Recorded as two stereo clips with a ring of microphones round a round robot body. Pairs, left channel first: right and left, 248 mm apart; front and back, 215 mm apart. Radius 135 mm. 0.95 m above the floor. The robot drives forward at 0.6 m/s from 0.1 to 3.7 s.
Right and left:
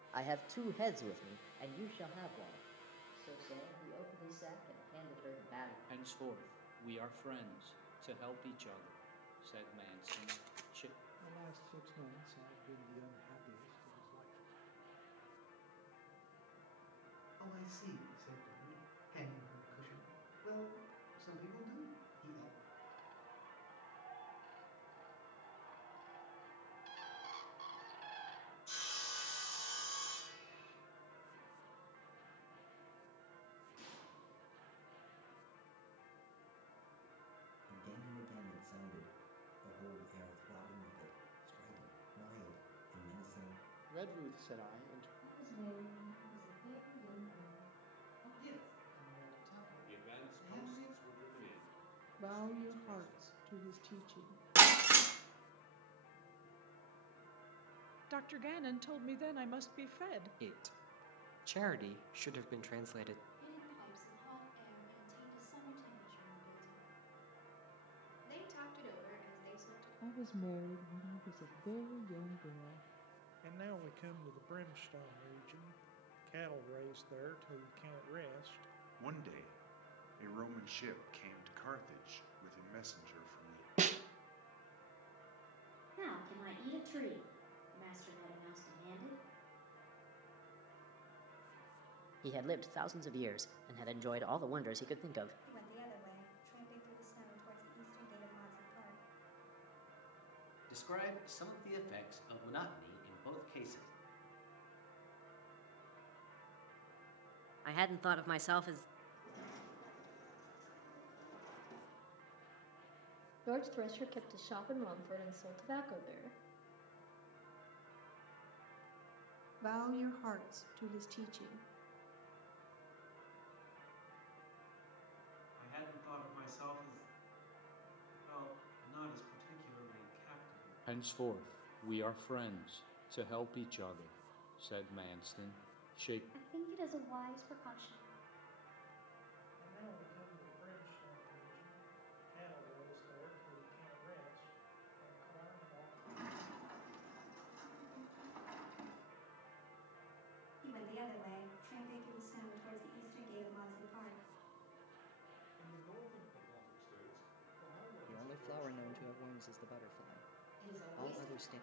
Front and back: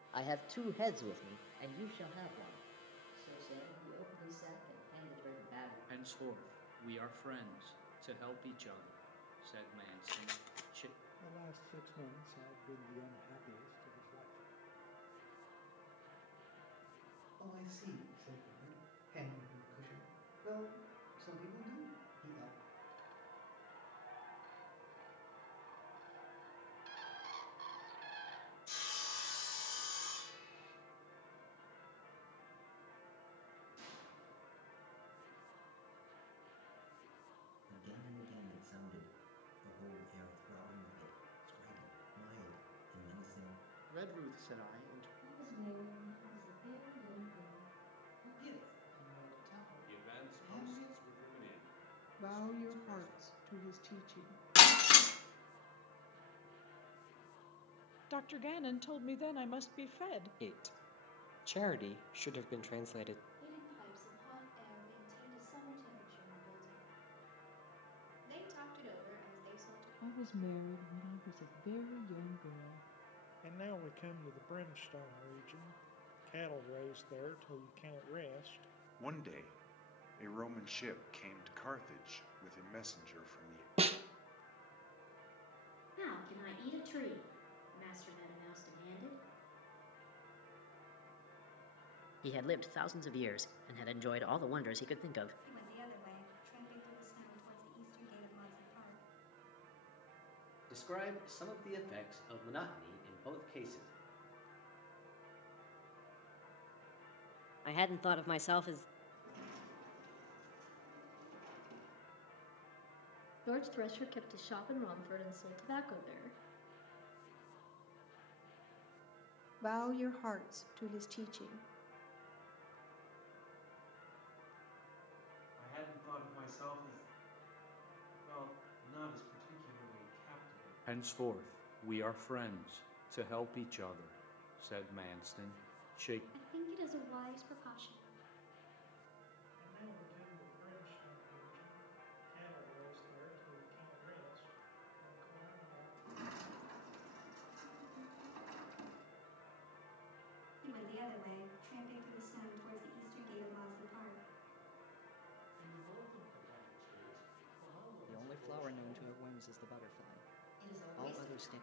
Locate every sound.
0.1 s a man speaking: 25° left, 0.7 m; by 5.8 s 175° left, 2.0 m
5.9 s a man speaking: 155° left, 1.2 m
9.9 s tearing paper: 35° left, 0.6 m
11.2 s a man speaking: 50° left, 1.0 m
17.4 s a man speaking: 125° right, 4.5 m
22.6 s a bird: 150° left, 2 m
28.7 s sawing: 25° right, 7.5 m
33.8 s a gunshot: 150° right, 9 m
37.7 s a man speaking: 170° left, 5.5 m
43.9 s a man speaking: 160° left, 1.2 m
45.2 s a woman speaking: 160° right, 6 m
48.4 s a woman speaking: 40° right, 5.5 m
49.9 s a man speaking: 30° right, 3.5 m
52.2 s a woman speaking: 25° left, 1.2 m
54.5 s breaking glass: 10° left, 1.9 m
58.1 s a woman speaking: 55° left, 0.6 m
60.4 s a man speaking: 65° left, 0.8 m
63.4 s a woman speaking: 75° right, 4 m
68.2 s a woman speaking: 140° right, 4 m
70.0 s a woman speaking: 15° right, 0.7 m
73.4 s a man speaking: 50° left, 0.7 m
79.0 s a man speaking: 90° left, 1.2 m
83.8 s a snare drum: 135° left, 0.9 m
86.0 s a woman speaking: 10° left, 3 m
92.2 s a man speaking: 15° left, 0.7 m
95.5 s a woman speaking: 10° right, 4 m
100.7 s a man speaking: 90° right, 1.7 m
107.7 s a woman speaking: 60° left, 0.6 m
109.1 s a sliding door: 165° right, 4.5 m
113.5 s a woman speaking: 15° left, 1.9 m
119.6 s a woman speaking: 90° left, 1.2 m
125.6 s a woman speaking: 75° right, 5 m
130.9 s a man speaking: 60° right, 0.7 m
136.3 s a woman speaking: 170° left, 3 m
139.6 s a man speaking: 170° right, 6 m
146.0 s a sliding door: 175° left, 3 m
150.6 s a woman speaking: 170° right, 8.5 m
155.6 s a man speaking: 155° right, 3.5 m
158.1 s a man speaking: 40° right, 0.7 m
160.6 s a woman speaking: 10° left, 7 m